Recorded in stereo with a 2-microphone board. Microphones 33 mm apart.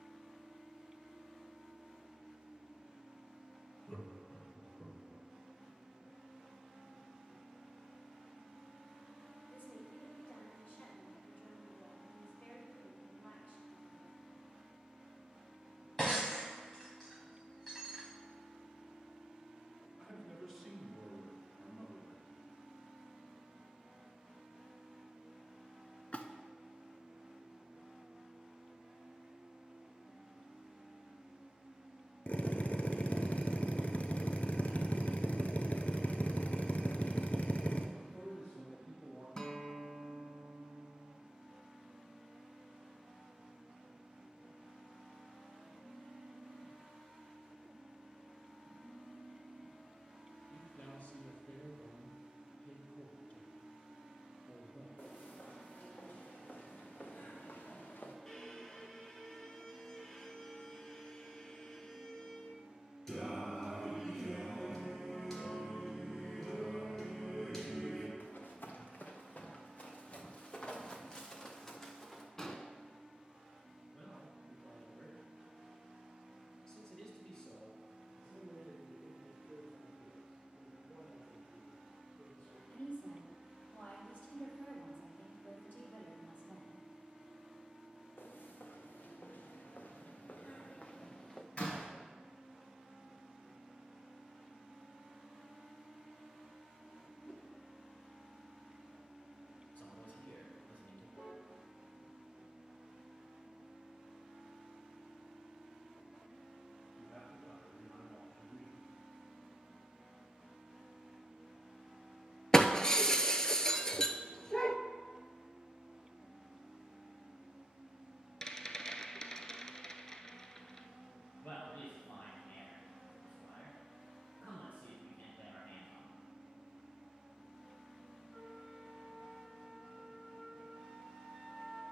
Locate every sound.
3.9 s laughter: 25° left (ahead or behind), 1.4 m; by 5.2 s 15° left (ahead or behind), 2 m
9.5 s a woman speaking: 50° left (ahead or behind), 3.5 m
16.0 s breaking glass: 15° left (ahead or behind), 3 m
20.0 s a man speaking: 5° left (ahead or behind), 2 m
26.1 s a splash: 40° left (ahead or behind), 0.7 m
32.3 s a drill: 50° left (ahead or behind), 0.7 m
38.0 s a man speaking: 15° left (ahead or behind), 3 m
39.4 s a guitar: 20° left (ahead or behind), 0.9 m
45.6 s a phone buzzing: 50° left (ahead or behind), 3.5 m
50.5 s a man speaking: 45° left (ahead or behind), 2 m
55.0 s footsteps: 50° left (ahead or behind), 3.5 m; by 58.1 s 85° left, 1.4 m
58.2 s a violin: 15° left (ahead or behind), 1.5 m
63.1 s singing: 15° left (ahead or behind), 2.5 m
68.2 s running footsteps: 70° left (ahead or behind), 2 m; by 72.2 s 10° left (ahead or behind), 2.5 m
72.4 s an explosion: 15° left (ahead or behind), 0.9 m
73.9 s a man speaking: 15° left (ahead or behind), 2 m
78.1 s a man speaking: 25° left (ahead or behind), 3.5 m
82.7 s a woman speaking: 55° left (ahead or behind), 4 m
88.2 s footsteps: 85° left, 1.9 m; by 91.5 s 15° left (ahead or behind), 1.2 m
91.5 s a door slam: 40° left (ahead or behind), 1.8 m
97.2 s a whoosh: 35° left (ahead or behind), 2 m
99.8 s a man speaking: 55° left (ahead or behind), 3.5 m
101.2 s a piano: 35° left (ahead or behind), 4 m
107.0 s a man speaking: 20° left (ahead or behind), 3 m
112.5 s breaking glass: 20° left (ahead or behind), 0.6 m
118.4 s a rattle: 20° left (ahead or behind), 0.6 m
121.4 s a man speaking: 60° left (ahead or behind), 3 m
128.3 s a flute: 35° left (ahead or behind), 3.5 m